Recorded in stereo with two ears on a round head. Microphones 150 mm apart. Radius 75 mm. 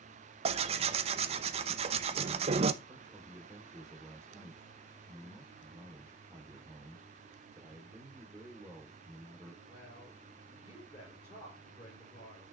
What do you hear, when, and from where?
0.5 s tearing paper: 35° right (ahead or behind), 0.7 m
2.9 s a man speaking: 15° right (ahead or behind), 3 m
9.7 s a woman speaking: 25° left (ahead or behind), 4.5 m